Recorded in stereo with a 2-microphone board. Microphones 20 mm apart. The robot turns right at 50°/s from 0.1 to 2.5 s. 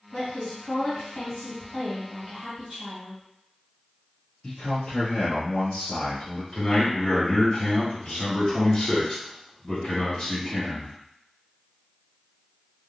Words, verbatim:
Let his frolic fancy play like a happy child. He cocked her head on one side to look. Tonight we are near camp, December twenty-sixth, but cannot see Ken.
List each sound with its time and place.
0.1 s a woman speaking: 55° left, 1.4 m; by 3.2 s 175° left, 1.4 m
4.4 s a man speaking: 55° left (ahead or behind), 1.0 m
6.5 s a man speaking: 55° left (ahead or behind), 1.2 m